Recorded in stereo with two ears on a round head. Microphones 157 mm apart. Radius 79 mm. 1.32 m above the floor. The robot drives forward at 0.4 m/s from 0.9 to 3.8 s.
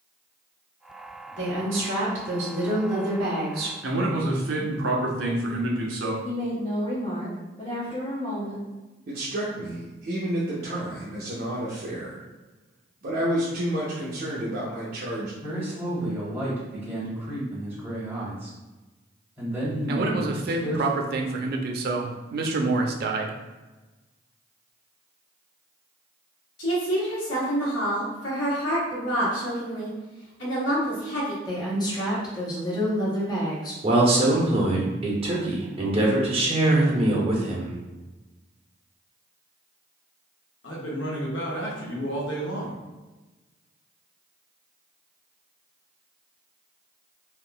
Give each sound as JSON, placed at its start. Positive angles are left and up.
{"t": 1.4, "sound": "a woman speaking", "side_deg": -70, "distance_m": 1.2}
{"t": 3.8, "sound": "a man speaking", "side_deg": -80, "distance_m": 1.0}
{"t": 6.2, "sound": "a woman speaking", "side_deg": 30, "distance_m": 0.9}
{"t": 9.1, "sound": "a man speaking", "side_deg": -55, "distance_m": 0.7}
{"t": 15.4, "sound": "a man speaking", "side_deg": -15, "distance_m": 1.9}
{"t": 19.9, "sound": "a man speaking", "side_deg": -60, "distance_m": 0.5}
{"t": 26.6, "sound": "a woman speaking", "side_deg": 70, "distance_m": 1.1}
{"t": 31.4, "sound": "a woman speaking", "side_deg": 25, "distance_m": 0.9}
{"t": 33.8, "sound": "a man speaking", "side_deg": -35, "distance_m": 0.9}
{"t": 40.6, "sound": "a man speaking", "side_deg": 75, "distance_m": 0.9}